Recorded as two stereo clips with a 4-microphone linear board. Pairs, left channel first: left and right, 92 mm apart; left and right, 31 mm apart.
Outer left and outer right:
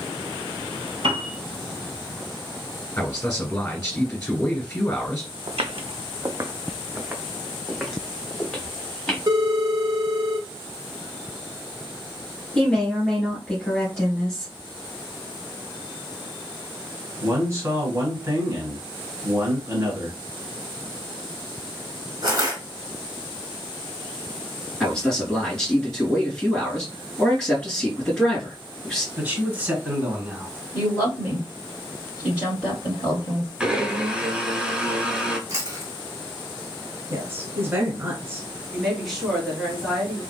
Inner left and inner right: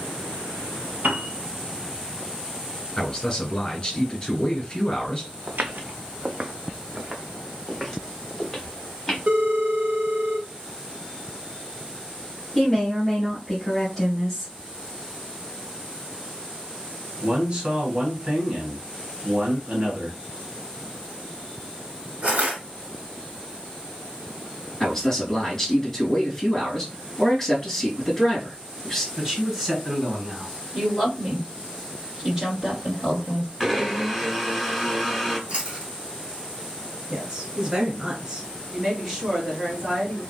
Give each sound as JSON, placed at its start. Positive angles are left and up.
{"t": 1.0, "sound": "a piano", "side_deg": -70, "distance_m": 1.2}
{"t": 3.0, "sound": "a man speaking", "side_deg": 20, "distance_m": 1.3}
{"t": 5.5, "sound": "footsteps", "side_deg": -85, "distance_m": 0.6}
{"t": 9.3, "sound": "a phone ringing", "side_deg": -45, "distance_m": 1.0}
{"t": 12.6, "sound": "a woman speaking", "side_deg": 10, "distance_m": 1.7}
{"t": 17.2, "sound": "a man speaking", "side_deg": -30, "distance_m": 1.5}
{"t": 22.2, "sound": "crushing", "side_deg": -45, "distance_m": 2.0}
{"t": 24.8, "sound": "a man speaking", "side_deg": 10, "distance_m": 2.0}
{"t": 29.2, "sound": "a man speaking", "side_deg": -20, "distance_m": 1.7}
{"t": 30.7, "sound": "a woman speaking", "side_deg": -20, "distance_m": 2.5}
{"t": 33.6, "sound": "a blender", "side_deg": -10, "distance_m": 0.9}
{"t": 35.5, "sound": "chewing", "side_deg": -30, "distance_m": 2.0}
{"t": 37.1, "sound": "a woman speaking", "side_deg": -25, "distance_m": 1.1}
{"t": 38.7, "sound": "a woman speaking", "side_deg": 0, "distance_m": 2.5}